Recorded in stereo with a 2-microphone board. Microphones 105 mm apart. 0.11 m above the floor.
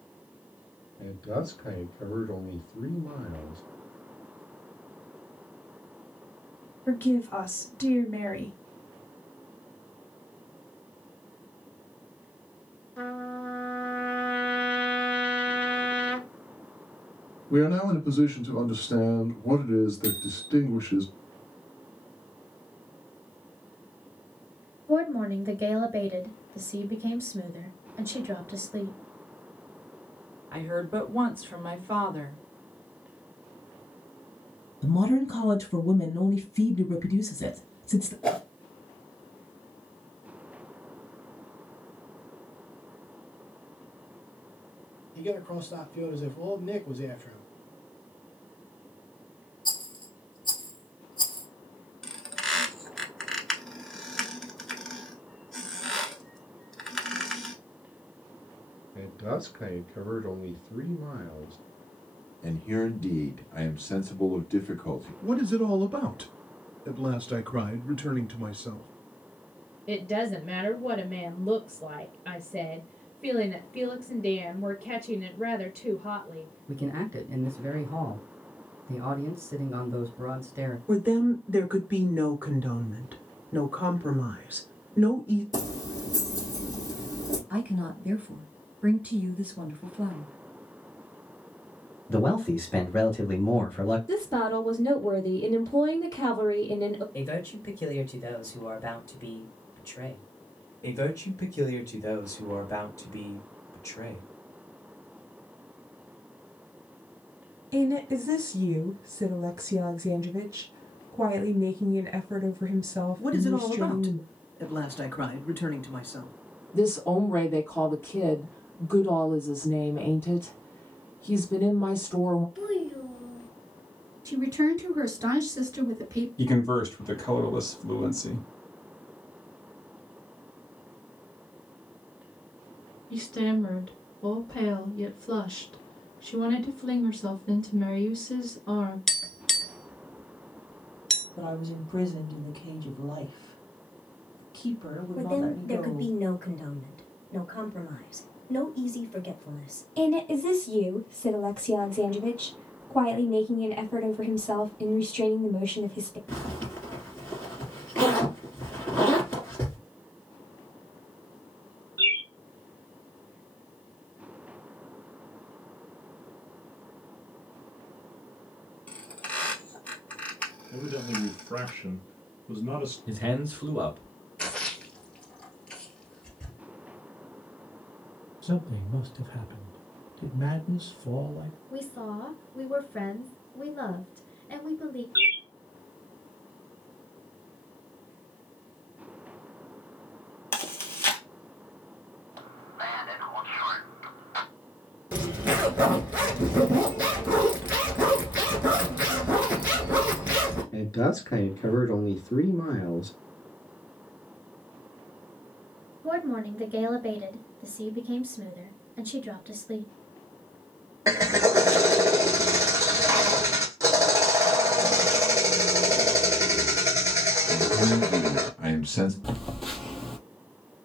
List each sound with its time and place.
1.0 s a man speaking: 35° left (ahead or behind), 2.0 m
6.9 s a woman speaking: 25° left (ahead or behind), 1.6 m
13.0 s a trumpet: 15° left (ahead or behind), 0.7 m
17.5 s a man speaking: 30° left (ahead or behind), 1.8 m
20.0 s a microwave: 20° right (ahead or behind), 1.3 m
24.9 s a woman speaking: 25° right (ahead or behind), 1.2 m
30.5 s a woman speaking: 20° right (ahead or behind), 1.1 m
34.8 s a woman speaking: 30° left (ahead or behind), 1.9 m
38.2 s a whoosh: 10° left (ahead or behind), 1.4 m
45.1 s a man speaking: 25° left (ahead or behind), 1.8 m
49.6 s a rattle: 45° left (ahead or behind), 1.5 m
52.0 s a squeak: 5° left (ahead or behind), 0.9 m
59.0 s a man speaking: 10° right (ahead or behind), 1.2 m
62.4 s a man speaking: 25° left (ahead or behind), 2.0 m
65.2 s a man speaking: 10° right (ahead or behind), 1.1 m
69.9 s a woman speaking: 10° right (ahead or behind), 2.5 m
76.7 s a man speaking: 25° right (ahead or behind), 1.1 m
80.9 s a woman speaking: 15° right (ahead or behind), 1.1 m
85.5 s keys jangling: 35° left (ahead or behind), 1.9 m
87.5 s a woman speaking: 15° right (ahead or behind), 1.3 m
92.1 s a man speaking: 25° left (ahead or behind), 1.2 m
94.1 s a woman speaking: 30° left (ahead or behind), 2.0 m
97.1 s a man speaking: 30° left (ahead or behind), 1.9 m
100.8 s a man speaking: 30° left (ahead or behind), 2 m
107.7 s a woman speaking: 25° right (ahead or behind), 1.5 m
113.2 s a man speaking: 20° left (ahead or behind), 1.1 m
116.7 s a woman speaking: 25° left (ahead or behind), 2 m
122.5 s a child speaking: 5° right (ahead or behind), 1.2 m
124.2 s a woman speaking: 35° right (ahead or behind), 1.2 m
126.4 s a man speaking: 35° left (ahead or behind), 2.5 m
133.1 s a woman speaking: 10° left (ahead or behind), 1.7 m
139.1 s tapping: 5° left (ahead or behind), 0.6 m
141.4 s a woman speaking: 40° left (ahead or behind), 2 m
145.2 s a woman speaking: 10° left (ahead or behind), 2 m
150.0 s a woman speaking: 10° left (ahead or behind), 2 m
156.3 s a zipper: 25° left (ahead or behind), 1.8 m
162.0 s a bird: 30° left (ahead or behind), 0.9 m
168.9 s a squeak: 15° left (ahead or behind), 1.6 m
170.7 s a man speaking: 15° right (ahead or behind), 1.7 m
173.1 s a man speaking: 15° right (ahead or behind), 1.3 m
174.4 s a splash: 10° left (ahead or behind), 1.4 m
178.4 s a man speaking: 35° left (ahead or behind), 2.5 m
181.7 s a woman speaking: 15° left (ahead or behind), 1.2 m
185.2 s a bird: 25° right (ahead or behind), 0.6 m
190.5 s chewing: 20° left (ahead or behind), 1.0 m
192.4 s a man speaking: 25° left (ahead or behind), 2.5 m
195.1 s a zipper: 15° right (ahead or behind), 1.2 m
200.7 s a man speaking: 35° left (ahead or behind), 1.2 m
206.0 s a woman speaking: 15° right (ahead or behind), 1.2 m
211.1 s a drill: 30° right (ahead or behind), 0.6 m
217.5 s a man speaking: 10° left (ahead or behind), 2 m
219.2 s a phone buzzing: centre (ahead or behind), 0.5 m